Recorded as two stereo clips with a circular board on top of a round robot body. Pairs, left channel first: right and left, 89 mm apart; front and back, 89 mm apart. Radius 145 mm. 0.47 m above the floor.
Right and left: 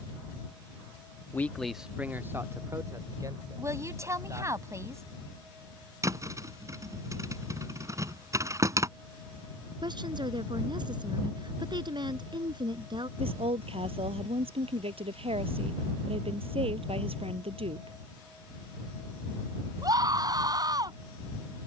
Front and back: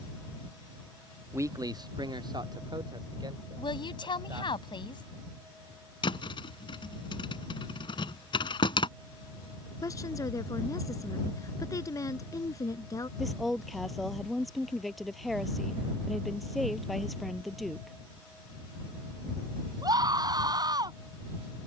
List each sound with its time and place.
1.3 s a man speaking: 140° right; by 4.6 s 135° left
3.6 s a woman speaking: 35° left
6.0 s a thud: 35° left
9.8 s a woman speaking: 55° left
13.2 s a woman speaking: 90° left
19.8 s a scream: 135° left